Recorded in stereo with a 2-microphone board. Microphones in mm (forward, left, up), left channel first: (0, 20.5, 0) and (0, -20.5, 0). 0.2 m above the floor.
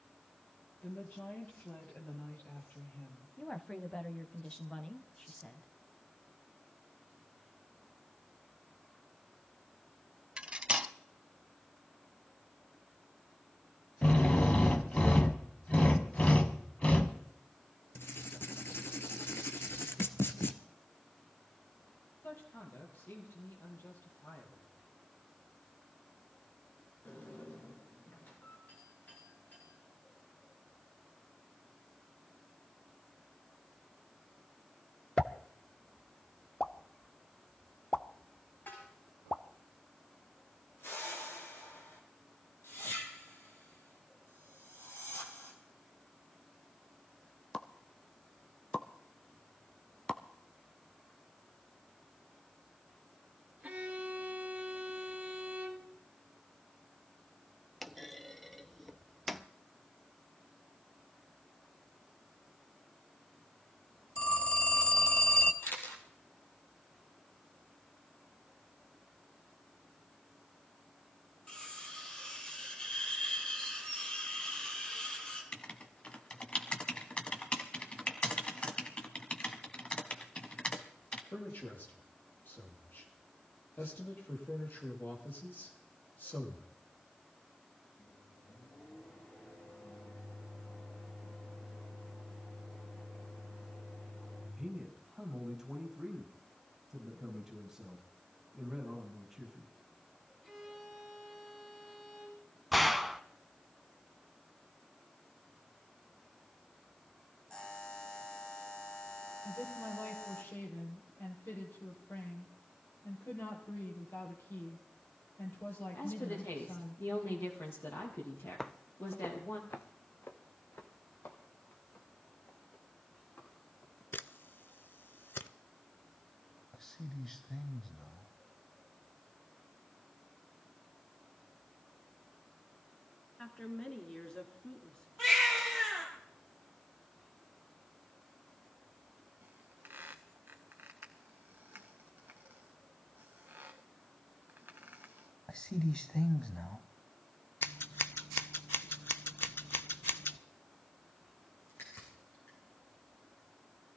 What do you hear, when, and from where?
0.8 s a woman speaking: 45° left (ahead or behind), 4 m
3.4 s a woman speaking: 20° left (ahead or behind), 1.0 m
10.4 s cutlery clinking: 25° right (ahead or behind), 0.6 m
14.0 s a drill: 35° left (ahead or behind), 1.2 m
17.9 s writing: 70° left (ahead or behind), 0.9 m
22.2 s a man speaking: 75° left (ahead or behind), 5.5 m
27.1 s a sliding door: 50° left (ahead or behind), 3 m
28.7 s a clink: 45° left (ahead or behind), 9 m
35.2 s a pop: 20° left (ahead or behind), 0.7 m
38.7 s a snare drum: 60° left (ahead or behind), 8.5 m
40.8 s a whoosh: 75° left (ahead or behind), 3 m
47.5 s a pop: 25° left (ahead or behind), 1.0 m
53.6 s a violin: 35° right (ahead or behind), 2 m
57.8 s a clunk: 5° left (ahead or behind), 0.7 m
64.2 s a phone ringing: 35° left (ahead or behind), 1.2 m
65.6 s a camera shutter: 60° left (ahead or behind), 2.5 m
71.5 s cutlery clinking: 20° left (ahead or behind), 3 m
75.5 s writing: 30° left (ahead or behind), 1.7 m
81.3 s a man speaking: 55° left (ahead or behind), 6 m
88.0 s a microwave: 75° left (ahead or behind), 9.5 m
94.6 s a man speaking: 10° right (ahead or behind), 5.5 m
100.4 s a violin: 15° left (ahead or behind), 9.5 m
102.7 s a gunshot: centre (ahead or behind), 0.8 m
107.5 s a buzzer: 25° left (ahead or behind), 3 m
109.4 s a woman speaking: 75° left (ahead or behind), 5 m
116.0 s a woman speaking: 75° left (ahead or behind), 5.5 m
118.6 s footsteps: 5° left (ahead or behind), 0.6 m; by 124.0 s 60° left (ahead or behind), 5.5 m
124.1 s a camera shutter: 60° left (ahead or behind), 0.5 m
126.7 s a man speaking: 10° left (ahead or behind), 1.8 m
133.4 s a woman speaking: 25° left (ahead or behind), 3 m
135.2 s a baby crying: 15° left (ahead or behind), 8 m
139.4 s a squeak: 55° right (ahead or behind), 1.7 m
145.5 s a man speaking: 25° left (ahead or behind), 1.0 m
147.6 s scissors: 65° left (ahead or behind), 0.5 m
151.7 s a crack: 80° left, 5.5 m